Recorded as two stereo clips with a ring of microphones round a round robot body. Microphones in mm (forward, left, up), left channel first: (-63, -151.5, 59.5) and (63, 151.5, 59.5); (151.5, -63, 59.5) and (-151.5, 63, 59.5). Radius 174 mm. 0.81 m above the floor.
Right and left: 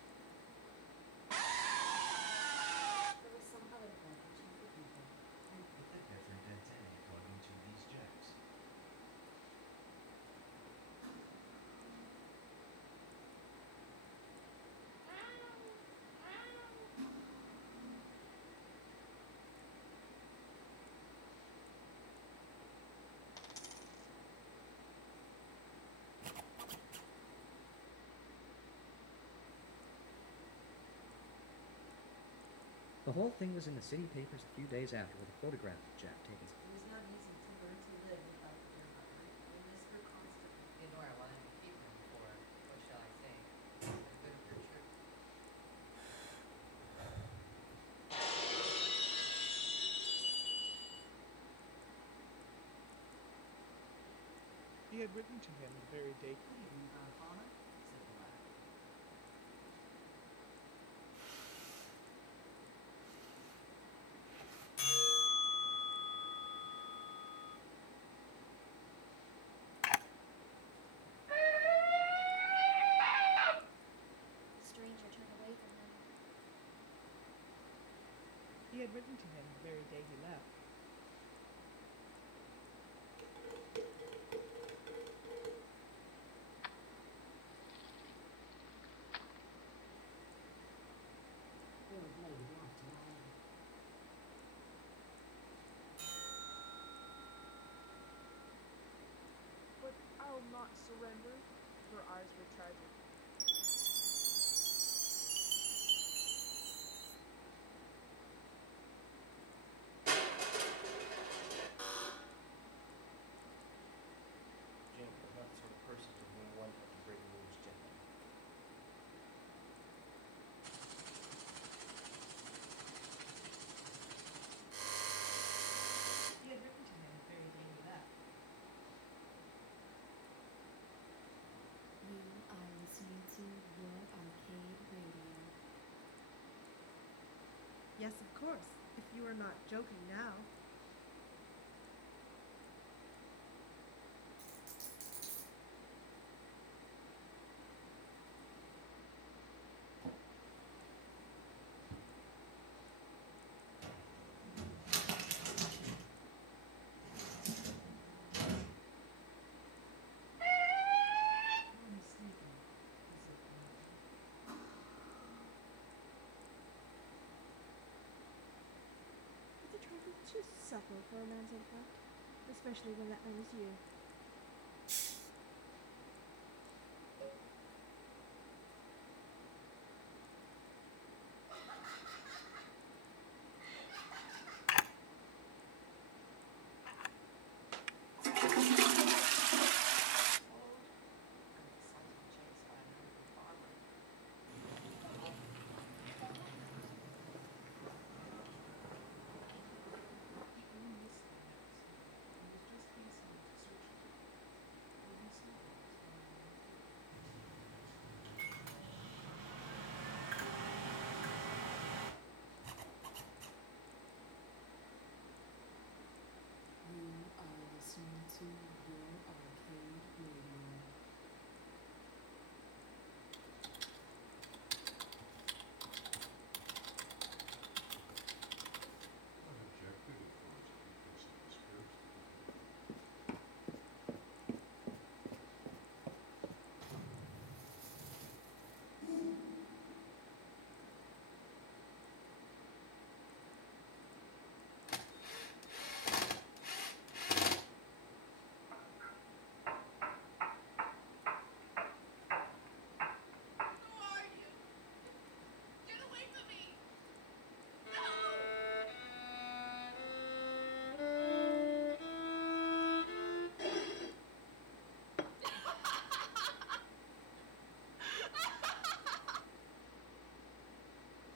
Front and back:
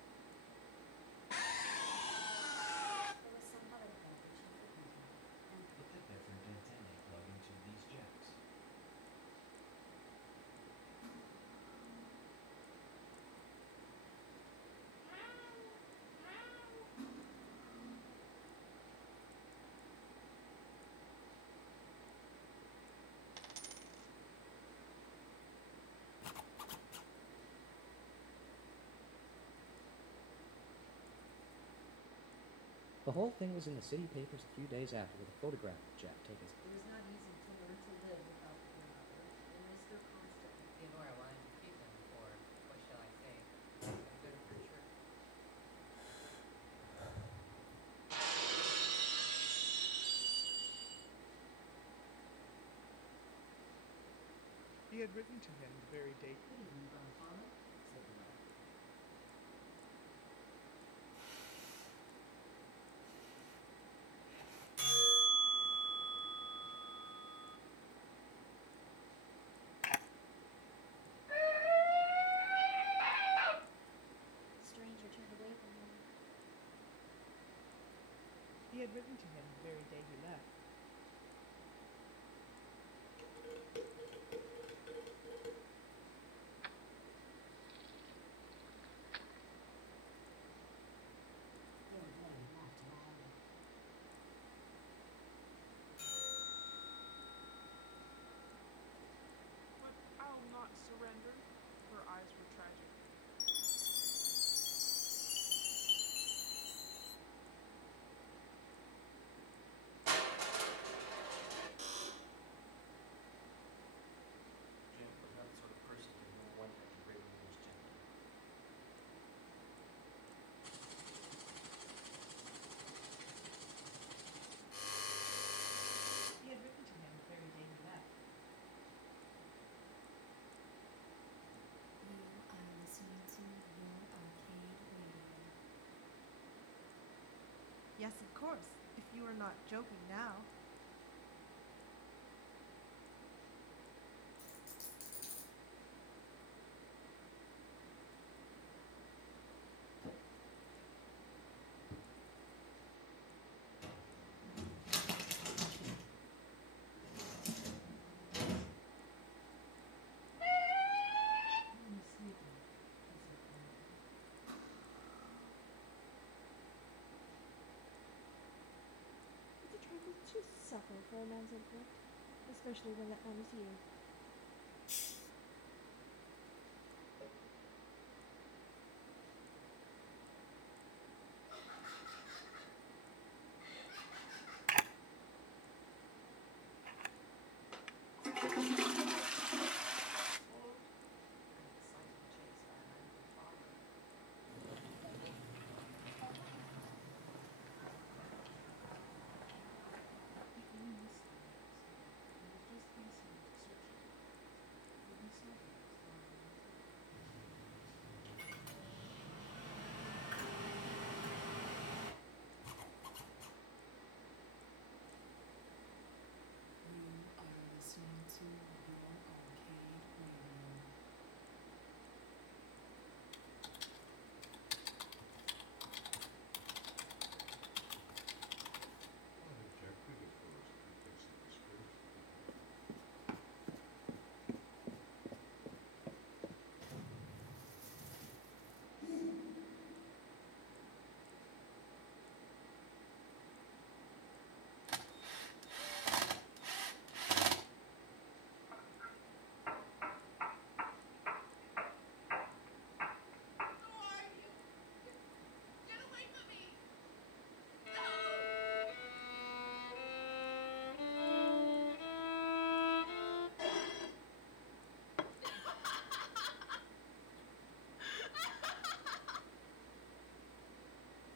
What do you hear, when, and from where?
1.3 s a scream: 35° left, 1.7 m; by 3.1 s 65° left, 2 m
3.2 s a woman speaking: 170° left, 3 m
5.8 s a man speaking: 50° left, 7.5 m
11.0 s cutlery clinking: 80° left, 6.5 m
15.0 s a cat meowing: 50° left, 9 m
17.0 s cutlery clinking: 75° left, 8 m
23.4 s a dropped coin: 165° left, 2 m
26.2 s a zipper: 5° left, 0.8 m
33.1 s a man speaking: 140° right, 0.7 m
36.6 s a woman speaking: 60° left, 9 m
40.8 s a man speaking: 65° left, 4.5 m
43.8 s breathing: 55° left, 6.5 m
48.1 s breaking glass: straight behind, 1.0 m
54.9 s a woman speaking: 15° left, 0.7 m
56.5 s a man speaking: 55° left, 8.5 m
61.1 s a whoosh: 110° left, 4.5 m
64.8 s a bell: 155° right, 1.8 m
69.8 s a camera shutter: 90° right, 0.5 m
71.3 s a scream: 75° left, 6.5 m
74.6 s a woman speaking: 70° left, 2.5 m
78.7 s a woman speaking: 115° left, 1.0 m
83.2 s dishes clattering: 45° left, 3.5 m
86.6 s keys jangling: 140° right, 0.8 m
91.9 s a woman speaking: 165° left, 2.5 m
96.0 s a bell: 50° left, 6.5 m
99.8 s a woman speaking: 170° left, 1.1 m
103.4 s a chime: 15° left, 1.2 m
110.1 s crushing: 130° left, 3.5 m
111.8 s a buzzer: 170° left, 0.9 m
114.9 s a man speaking: 135° left, 4 m
120.6 s typing on a keyboard: 85° left, 5 m
124.7 s a drill: 40° left, 3 m
126.4 s a woman speaking: 80° left, 6.5 m
132.0 s a woman speaking: 155° left, 2.5 m
138.0 s a woman speaking: 170° right, 1.2 m
144.4 s a dropped coin: 45° left, 7 m
150.0 s a drawer: 50° left, 7.5 m
153.8 s a cupboard door: 65° left, 5.5 m
160.4 s a scream: 50° left, 3 m
161.7 s a woman speaking: 50° left, 8 m
164.5 s cutlery clinking: 150° left, 3 m
169.6 s a woman speaking: 35° left, 0.9 m
174.9 s a hiss: 30° left, 0.5 m
177.2 s a cowbell: 75° left, 1.6 m
181.5 s laughter: 45° left, 5 m
184.7 s a camera shutter: 145° right, 0.5 m
187.7 s a toilet flushing: 70° left, 0.5 m
190.5 s a woman speaking: 70° left, 7.5 m
194.5 s footsteps: 80° left, 1.1 m; by 200.4 s 145° left, 3.5 m
200.6 s a woman speaking: 80° left, 9.5 m
207.1 s a microwave: 80° left, 6.5 m
212.6 s a zipper: 20° left, 2.5 m
216.8 s a woman speaking: 170° left, 2 m
223.3 s typing on a keyboard: 10° left, 1.4 m
229.4 s a man speaking: 90° left, 6.5 m
232.5 s running footsteps: 160° right, 1.4 m; by 236.6 s 65° left, 1.6 m
236.8 s an explosion: 90° left, 5.5 m
239.0 s a shout: 80° right, 1.0 m
244.9 s a drill: 175° right, 1.7 m
248.7 s hammering: 70° left, 5 m
253.8 s a shout: 60° left, 10 m
257.9 s a violin: 55° right, 1.2 m
263.6 s dishes clattering: 50° right, 1.2 m
265.4 s laughter: 25° left, 0.7 m